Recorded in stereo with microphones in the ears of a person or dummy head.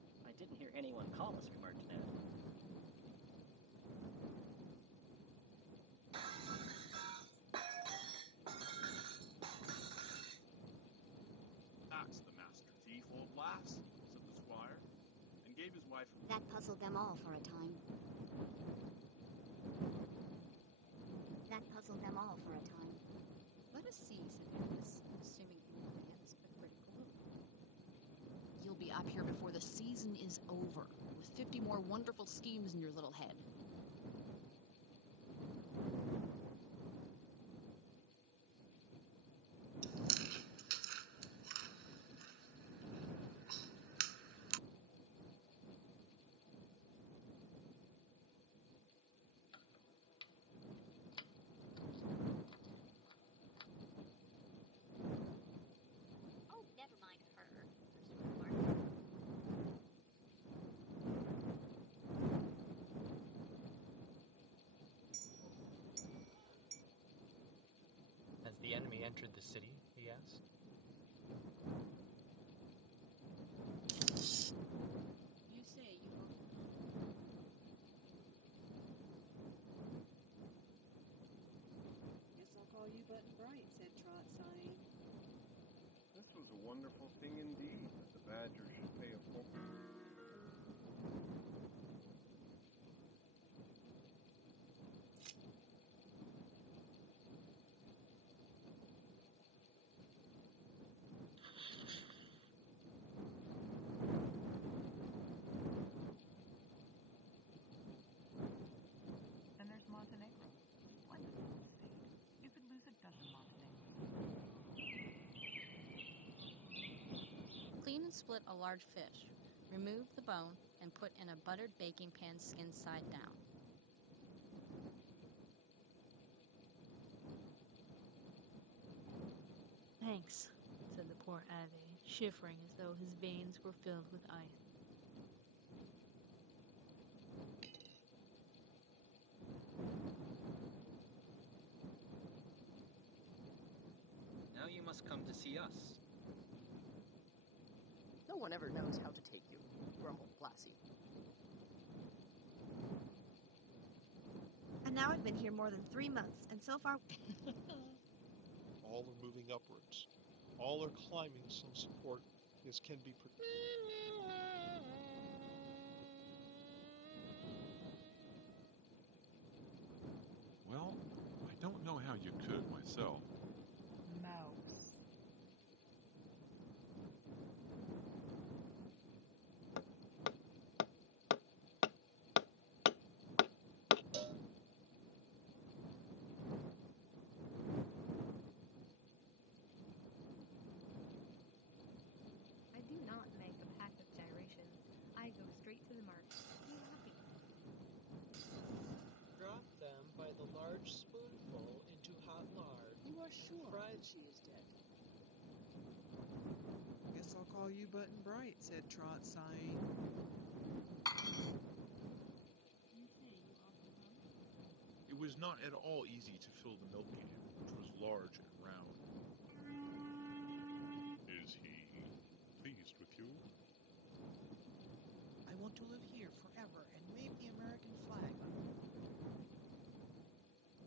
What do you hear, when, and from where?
0.2 s a man speaking: 40° right (ahead or behind)
6.1 s breaking glass: 35° right (ahead or behind)
11.9 s a man speaking: 65° left (ahead or behind)
16.2 s a woman speaking: 70° right (ahead or behind)
21.5 s a woman speaking: 55° right (ahead or behind)
23.7 s a woman speaking: 80° right
28.6 s a woman speaking: 80° left
39.8 s chewing: 60° right (ahead or behind)
49.5 s chopping: 25° left (ahead or behind)
56.5 s a woman speaking: centre (ahead or behind)
65.1 s a clink: 35° right (ahead or behind)
68.4 s a man speaking: 30° right (ahead or behind)
73.9 s tape being pulled: 85° right
75.5 s a woman speaking: 70° right (ahead or behind)
82.4 s a woman speaking: 45° right (ahead or behind)
86.1 s a man speaking: 10° left (ahead or behind)
89.5 s a piano: centre (ahead or behind)
95.2 s keys jangling: 45° right (ahead or behind)
101.4 s a sneeze: 30° right (ahead or behind)
109.6 s a woman speaking: 5° left (ahead or behind)
113.1 s a bird: 5° left (ahead or behind)
117.8 s a woman speaking: 80° right
130.0 s a woman speaking: 70° right (ahead or behind)
137.6 s a dropped coin: 35° right (ahead or behind)
144.5 s a man speaking: 60° right (ahead or behind)
148.3 s a woman speaking: 15° left (ahead or behind)
154.8 s a woman speaking: 80° right
157.1 s a giggle: 40° left (ahead or behind)
158.8 s a man speaking: 30° right (ahead or behind)
163.4 s singing: 50° right (ahead or behind)
170.6 s a man speaking: 75° right (ahead or behind)
174.1 s a woman speaking: 15° right (ahead or behind)
179.8 s hammering: 60° left (ahead or behind)
184.1 s a cowbell: 30° right (ahead or behind)
192.7 s a woman speaking: 40° left (ahead or behind)
196.3 s an explosion: 85° right
199.4 s a woman speaking: 35° right (ahead or behind)
203.0 s a woman speaking: 25° right (ahead or behind)
207.1 s a woman speaking: 65° left (ahead or behind)
211.1 s cutlery clinking: 15° left (ahead or behind)
212.9 s a woman speaking: 30° left (ahead or behind)
215.1 s a man speaking: 60° right (ahead or behind)
219.5 s a flute: 20° right (ahead or behind)
221.3 s a man speaking: 60° left (ahead or behind)
225.5 s a man speaking: 55° right (ahead or behind)